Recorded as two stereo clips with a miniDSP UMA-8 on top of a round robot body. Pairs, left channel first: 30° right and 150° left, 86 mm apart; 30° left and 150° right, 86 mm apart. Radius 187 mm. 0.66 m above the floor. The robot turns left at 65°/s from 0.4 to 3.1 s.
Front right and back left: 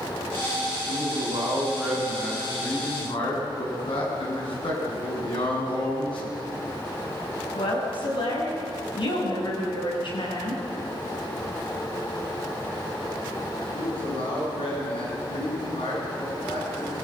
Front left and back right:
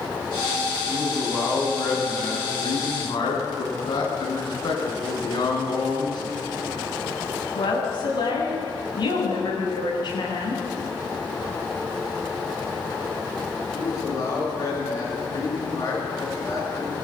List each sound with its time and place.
0.9 s a man speaking: 135° left, 6.5 m; by 6.3 s 10° right, 6.5 m
7.5 s a woman speaking: 5° right, 7.5 m
13.7 s a man speaking: 20° right, 9.5 m